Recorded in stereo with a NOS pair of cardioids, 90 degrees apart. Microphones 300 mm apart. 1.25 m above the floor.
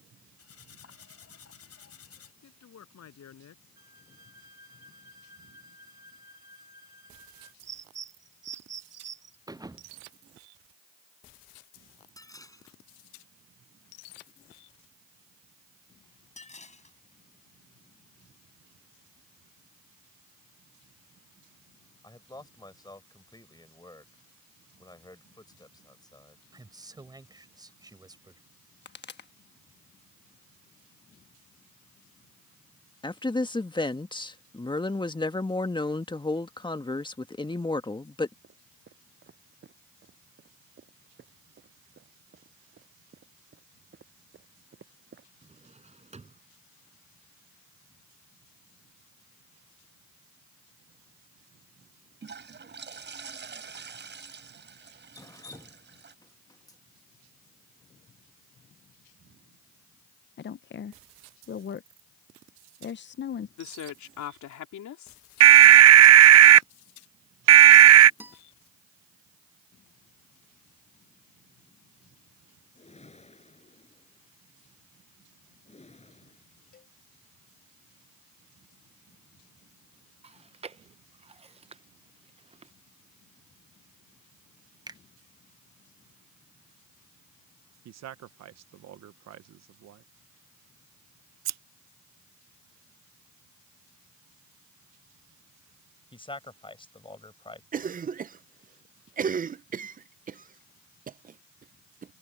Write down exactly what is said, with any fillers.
Get to work, my dear Nick. I had lost myself completely in work when I heard footsteps outside. I'm so anxious, she whispered. After this event, Merlin was never more known to hold converse with any mortal, but I don't care. We'll work. There's snow in the search after happiness. He sacrificed the vulgar prizes of life. He sacrificed the vulgar pride.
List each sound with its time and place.
0.4 s cutlery clinking: 55° left
2.4 s a man speaking: 60° left
3.8 s a flute: 60° right
7.6 s a bird: 55° right
9.5 s a thud: 10° right
12.2 s dishes clattering: 10° left
16.4 s dishes clattering: 25° left
22.0 s a man speaking: 15° left
26.5 s a man speaking: 15° right
28.9 s a pop: 35° left
33.0 s a woman speaking: 15° left
38.4 s footsteps: 40° right
45.4 s a drawer: 20° right
52.2 s a toilet flushing: 35° right
55.1 s dripping: 10° left
60.4 s a woman speaking: 40° left
63.6 s a woman speaking: 70° left
65.4 s an alarm: 55° right
68.2 s a guitar: 5° right
72.8 s a whoosh: 20° left
76.7 s a cowbell: 30° left
80.2 s chewing: 20° right
84.9 s a finger snap: 15° right
87.8 s a man speaking: 65° right
91.5 s scissors: 65° right
96.1 s a man speaking: 15° left
97.7 s a cough: 30° right